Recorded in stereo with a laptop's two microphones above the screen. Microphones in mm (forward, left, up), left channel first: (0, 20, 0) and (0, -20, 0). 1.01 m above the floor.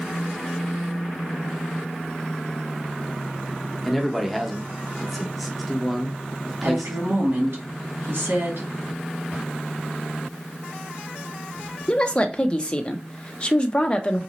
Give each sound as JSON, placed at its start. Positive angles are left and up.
{"t": 3.8, "sound": "a man speaking", "side_deg": 0, "distance_m": 0.8}
{"t": 6.6, "sound": "a woman speaking", "side_deg": -75, "distance_m": 1.9}
{"t": 11.9, "sound": "a woman speaking", "side_deg": 25, "distance_m": 0.5}